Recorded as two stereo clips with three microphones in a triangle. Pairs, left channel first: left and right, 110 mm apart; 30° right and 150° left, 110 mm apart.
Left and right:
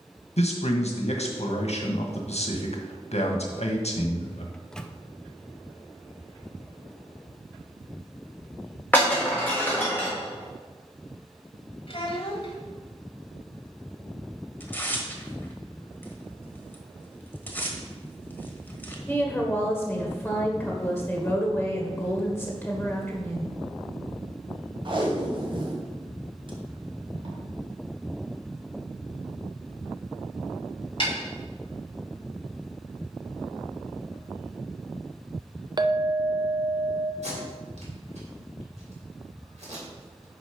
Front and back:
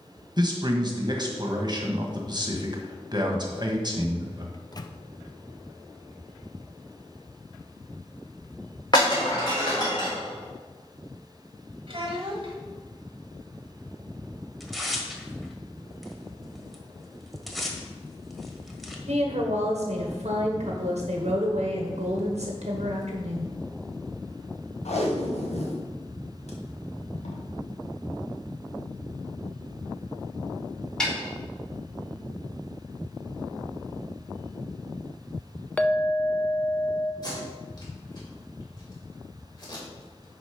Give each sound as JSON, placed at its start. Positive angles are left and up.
{"t": 0.4, "sound": "a man speaking", "azimuth_deg": 100, "distance_m": 1.6}
{"t": 4.5, "sound": "a microwave", "azimuth_deg": 5, "distance_m": 0.6}
{"t": 8.9, "sound": "breaking glass", "azimuth_deg": 15, "distance_m": 3.5}
{"t": 11.9, "sound": "a child speaking", "azimuth_deg": 115, "distance_m": 1.5}
{"t": 14.6, "sound": "tearing paper", "azimuth_deg": 60, "distance_m": 1.4}
{"t": 19.1, "sound": "a woman speaking", "azimuth_deg": 170, "distance_m": 1.4}
{"t": 24.9, "sound": "tape being pulled", "azimuth_deg": -45, "distance_m": 1.7}
{"t": 31.0, "sound": "a snare drum", "azimuth_deg": 50, "distance_m": 2.5}
{"t": 35.8, "sound": "a clink", "azimuth_deg": -100, "distance_m": 0.7}
{"t": 37.2, "sound": "tape being pulled", "azimuth_deg": -85, "distance_m": 3.0}